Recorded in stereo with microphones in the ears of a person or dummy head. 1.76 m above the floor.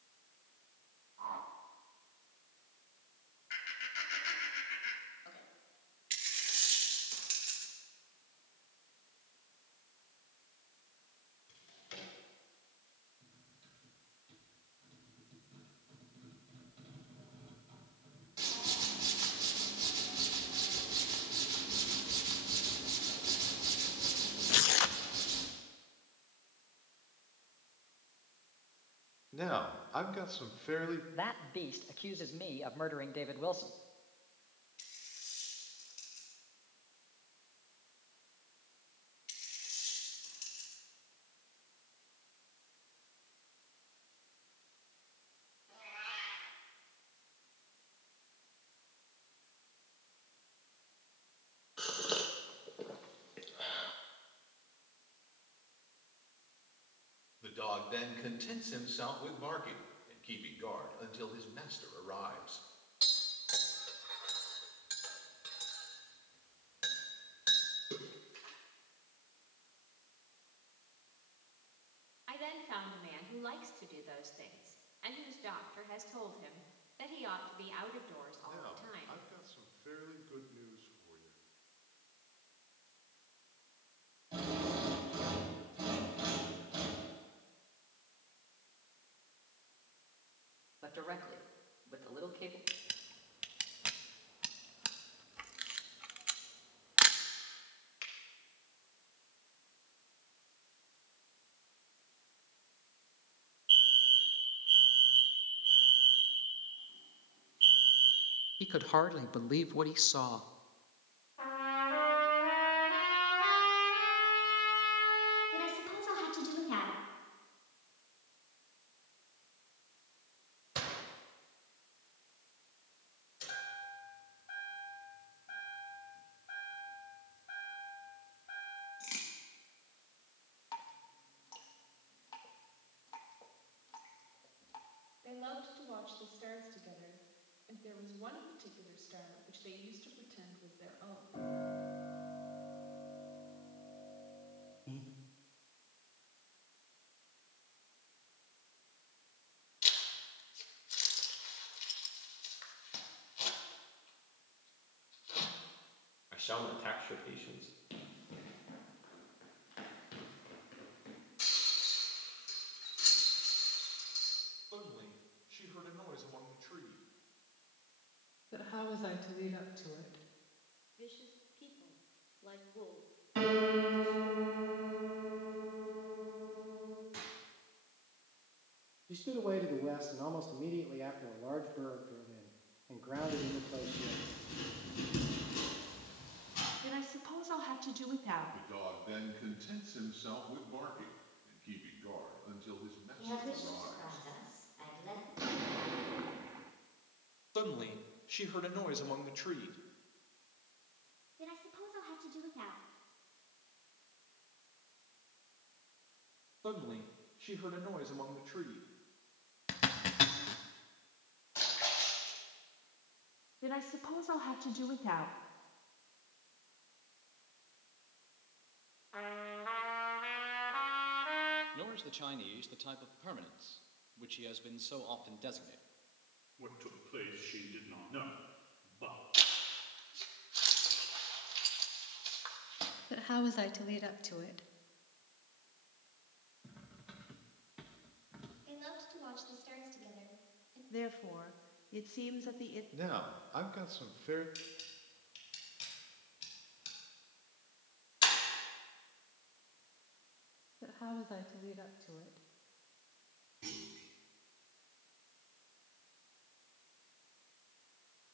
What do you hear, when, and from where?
1.2 s a whoosh: 45° right (ahead or behind), 1.4 m
3.5 s laughter: 65° left (ahead or behind), 3.5 m
6.1 s a dropped coin: 25° right (ahead or behind), 1.1 m
11.5 s a drawer: 75° left (ahead or behind), 6.5 m
13.2 s cutlery clinking: 30° right (ahead or behind), 5.5 m
18.4 s a whoosh: 25° right (ahead or behind), 2.0 m
24.5 s tearing paper: 75° left (ahead or behind), 0.5 m
29.3 s a man speaking: 5° left (ahead or behind), 1.0 m
31.1 s a man speaking: 10° left (ahead or behind), 0.6 m
34.8 s a dropped coin: 45° left (ahead or behind), 4.5 m
39.3 s a dropped coin: 45° left (ahead or behind), 3 m
45.7 s a cat meowing: 5° left (ahead or behind), 5 m
51.8 s a gasp: 5° left (ahead or behind), 0.7 m
57.4 s a man speaking: 10° left (ahead or behind), 2.5 m
63.0 s tapping: 10° right (ahead or behind), 2 m
67.9 s a splash: 40° right (ahead or behind), 6 m
72.3 s a woman speaking: 55° right (ahead or behind), 1.9 m
78.4 s a man speaking: 75° right (ahead or behind), 1.8 m
84.3 s a drill: 25° right (ahead or behind), 4.5 m
90.8 s a man speaking: 15° right (ahead or behind), 2 m
92.7 s a camera shutter: 5° right (ahead or behind), 0.5 m
98.0 s a finger snap: 45° left (ahead or behind), 1.9 m
103.7 s a fire alarm: 65° right (ahead or behind), 3.5 m
108.6 s a woman speaking: 70° left (ahead or behind), 0.5 m
111.4 s a trumpet: 30° left (ahead or behind), 7.5 m
115.5 s a woman speaking: 70° left (ahead or behind), 2 m
120.8 s a gunshot: 45° right (ahead or behind), 2.5 m
123.4 s a chime: 55° left (ahead or behind), 5.5 m
129.0 s a crack: 35° left (ahead or behind), 1.3 m
130.7 s dripping: 25° left (ahead or behind), 1.5 m
135.2 s a woman speaking: 45° right (ahead or behind), 3.5 m
141.3 s a piano: 35° left (ahead or behind), 5 m
144.9 s breathing: 10° left (ahead or behind), 1.4 m
149.8 s a zipper: 40° left (ahead or behind), 1.7 m
156.3 s a man speaking: 10° left (ahead or behind), 1.8 m
157.9 s running footsteps: 45° left (ahead or behind), 6 m; by 161.2 s 60° left (ahead or behind), 7 m
161.4 s a rattle: 65° left (ahead or behind), 3 m
164.7 s a man speaking: 30° right (ahead or behind), 3.5 m
168.5 s a woman speaking: 25° left (ahead or behind), 2 m
171.0 s a woman speaking: 35° left (ahead or behind), 1.8 m
173.3 s a piano: 70° right (ahead or behind), 4 m
177.1 s a gunshot: 55° right (ahead or behind), 1.6 m
179.1 s a man speaking: 15° right (ahead or behind), 1.2 m
183.2 s writing: 50° left (ahead or behind), 8 m
186.8 s a woman speaking: 60° right (ahead or behind), 1.1 m
188.5 s a man speaking: 55° right (ahead or behind), 1.5 m
193.2 s a woman speaking: 10° left (ahead or behind), 8 m
195.3 s an explosion: 15° right (ahead or behind), 0.8 m
197.6 s a man speaking: 55° left (ahead or behind), 1.2 m
201.4 s a woman speaking: 55° right (ahead or behind), 1.0 m
206.6 s a man speaking: 30° right (ahead or behind), 1.0 m
209.7 s a zipper: 35° left (ahead or behind), 0.7 m
211.6 s a splash: 15° left (ahead or behind), 6.5 m
213.6 s a woman speaking: 70° left (ahead or behind), 0.7 m
219.1 s a trumpet: 5° left (ahead or behind), 1.1 m
221.7 s a man speaking: 40° right (ahead or behind), 0.9 m
226.6 s a man speaking: 50° right (ahead or behind), 3.5 m
229.3 s a zipper: 25° right (ahead or behind), 1.5 m
233.1 s a woman speaking: 55° left (ahead or behind), 0.8 m
236.6 s cutlery clinking: 5° right (ahead or behind), 0.9 m
238.7 s a woman speaking: 45° right (ahead or behind), 7 m
240.9 s a woman speaking: 55° left (ahead or behind), 0.9 m
242.9 s a man speaking: 40° right (ahead or behind), 1.0 m
244.6 s a camera shutter: 35° left (ahead or behind), 4.5 m
248.2 s breaking glass: 30° left (ahead or behind), 4.5 m
250.8 s a woman speaking: 20° left (ahead or behind), 0.8 m
253.6 s a clunk: 55° right (ahead or behind), 2.5 m